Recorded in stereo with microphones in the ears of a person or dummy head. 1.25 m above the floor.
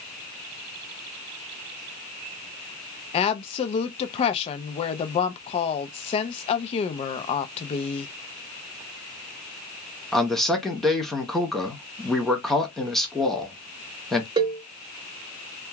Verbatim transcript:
Absolute depression where the bump called sense of humor ought to be. On the second day from Coca, we were caught in a squall, and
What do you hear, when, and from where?
3.1 s a woman speaking: 30° left (ahead or behind), 0.5 m
10.1 s a man speaking: 5° left (ahead or behind), 0.7 m
14.4 s a cowbell: 25° right (ahead or behind), 1.5 m